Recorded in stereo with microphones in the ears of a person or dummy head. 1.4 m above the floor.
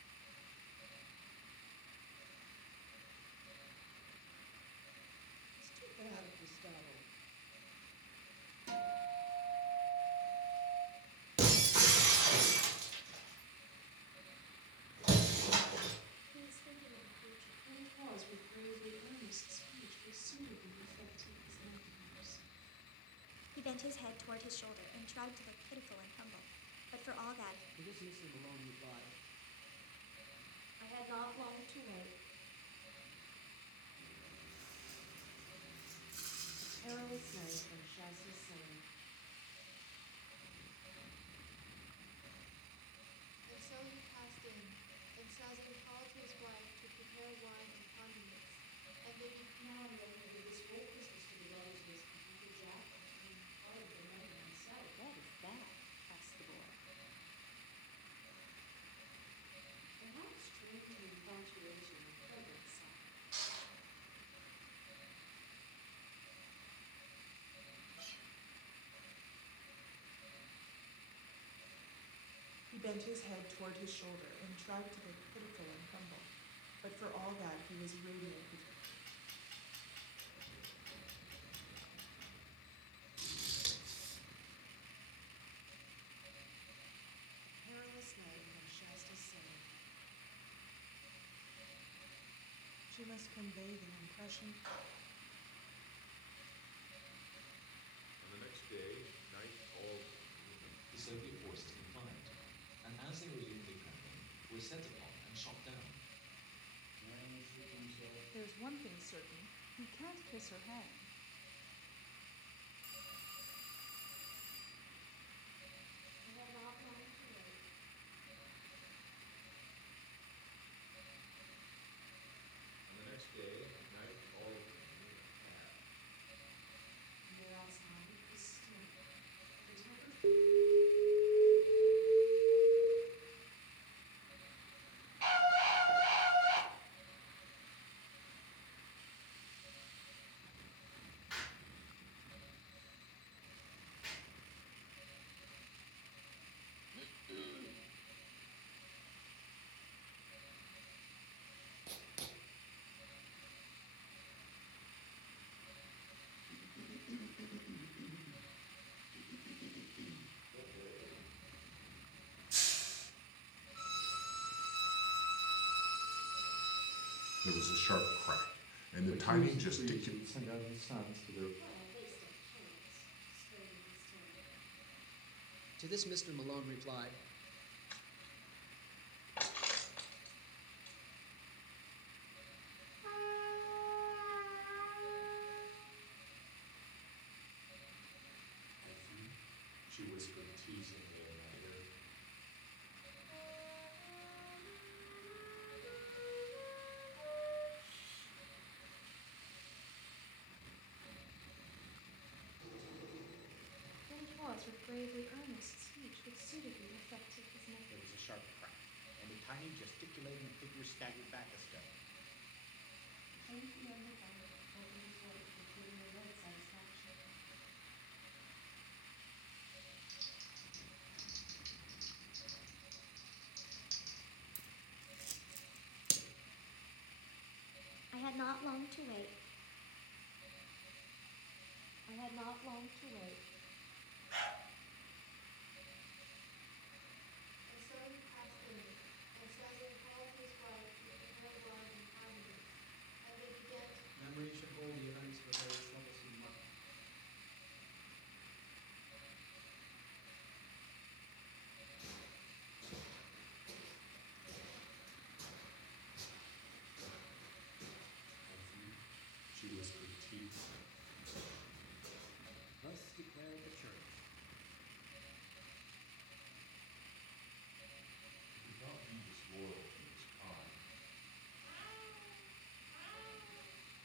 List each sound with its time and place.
5.6 s a woman speaking: 45° right (ahead or behind), 1.2 m
8.7 s a guitar: 80° right, 2.5 m
11.4 s breaking glass: 65° right (ahead or behind), 3 m
16.3 s a woman speaking: 35° right (ahead or behind), 1.2 m
17.6 s a woman speaking: 55° right (ahead or behind), 4.5 m
23.6 s a woman speaking: 85° left, 0.5 m
27.7 s a man speaking: 25° right (ahead or behind), 0.8 m
30.8 s a woman speaking: 50° right (ahead or behind), 1.2 m
34.0 s chewing: 65° right (ahead or behind), 5 m
36.6 s a woman speaking: 10° left (ahead or behind), 1.5 m
43.5 s a woman speaking: 75° right (ahead or behind), 1.0 m
49.6 s a woman speaking: 70° right (ahead or behind), 4 m
55.0 s a woman speaking: 35° left (ahead or behind), 0.7 m
60.0 s a woman speaking: 85° right, 3 m
63.3 s crushing: 60° right (ahead or behind), 5.5 m
68.0 s a guitar: 75° right (ahead or behind), 2 m
72.7 s a woman speaking: 40° right (ahead or behind), 1.2 m
78.8 s ticking: 50° right (ahead or behind), 3 m
83.2 s scissors: 30° right (ahead or behind), 2 m
87.5 s a woman speaking: 70° right (ahead or behind), 1.3 m
92.9 s a woman speaking: 15° right (ahead or behind), 1.0 m
94.6 s a gunshot: 85° right, 5.5 m
98.2 s a man speaking: 50° left (ahead or behind), 0.8 m
100.9 s a man speaking: centre (ahead or behind), 2.5 m
106.9 s a man speaking: 70° right (ahead or behind), 2.0 m
108.3 s a woman speaking: 15° left (ahead or behind), 0.5 m
112.8 s a phone ringing: 15° left (ahead or behind), 2 m
116.2 s a woman speaking: 60° right (ahead or behind), 2 m
122.8 s a man speaking: 70° right (ahead or behind), 6 m
127.3 s a woman speaking: 70° right (ahead or behind), 5.5 m
130.2 s an alarm: 80° right, 1.5 m
135.2 s a scream: 60° right (ahead or behind), 2.5 m
141.3 s an explosion: centre (ahead or behind), 1.8 m
146.9 s throat clearing: 20° right (ahead or behind), 0.6 m
151.9 s writing: 35° right (ahead or behind), 0.9 m
156.5 s a cough: 20° left (ahead or behind), 0.9 m
160.5 s a rattle: 85° right, 4 m
163.8 s a violin: 65° right (ahead or behind), 2.5 m
167.4 s a man speaking: 60° left (ahead or behind), 1.0 m
169.1 s a man speaking: 10° right (ahead or behind), 1.4 m
171.6 s a woman speaking: 65° right (ahead or behind), 4.5 m
175.8 s a man speaking: 20° right (ahead or behind), 0.8 m
177.9 s crushing: 10° left (ahead or behind), 2.5 m
183.0 s a trumpet: 45° right (ahead or behind), 2.5 m
188.8 s a man speaking: 75° right (ahead or behind), 4 m
193.3 s a flute: 10° left (ahead or behind), 2.5 m
197.8 s a hiss: 45° right (ahead or behind), 2 m
202.6 s a sliding door: 65° right (ahead or behind), 6 m
204.1 s a woman speaking: 10° right (ahead or behind), 1.4 m
207.9 s a man speaking: 10° left (ahead or behind), 1.4 m
213.3 s a woman speaking: 15° left (ahead or behind), 2 m
220.1 s typing on a keyboard: 65° right (ahead or behind), 2.5 m
224.6 s scissors: 60° right (ahead or behind), 1.2 m
228.1 s a woman speaking: 55° left (ahead or behind), 0.7 m
232.1 s a woman speaking: centre (ahead or behind), 1.1 m
234.3 s a dog barking: 70° right (ahead or behind), 4 m
237.6 s a woman speaking: 75° right (ahead or behind), 5 m
244.2 s a man speaking: 80° right, 2 m
245.5 s a camera shutter: 35° right (ahead or behind), 2 m
252.0 s footsteps: 20° left (ahead or behind), 1.4 m; by 258.4 s 70° right (ahead or behind), 5 m
258.5 s a man speaking: 80° right, 2.5 m
260.5 s footsteps: 70° right (ahead or behind), 4.5 m; by 262.6 s 65° right (ahead or behind), 5 m
262.8 s a man speaking: 45° left (ahead or behind), 0.7 m
268.5 s a man speaking: 55° right (ahead or behind), 4.5 m
271.6 s a cat meowing: 50° right (ahead or behind), 4 m